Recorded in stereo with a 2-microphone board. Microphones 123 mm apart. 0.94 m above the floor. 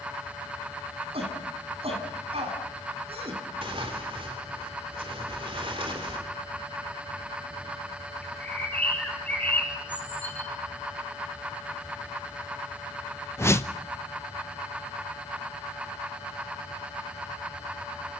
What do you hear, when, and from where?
1.1 s a shout: 55° right (ahead or behind), 7 m
3.6 s tearing paper: 45° right (ahead or behind), 3.5 m
8.2 s a bird: 10° left (ahead or behind), 4.5 m
13.4 s a whoosh: 20° left (ahead or behind), 0.8 m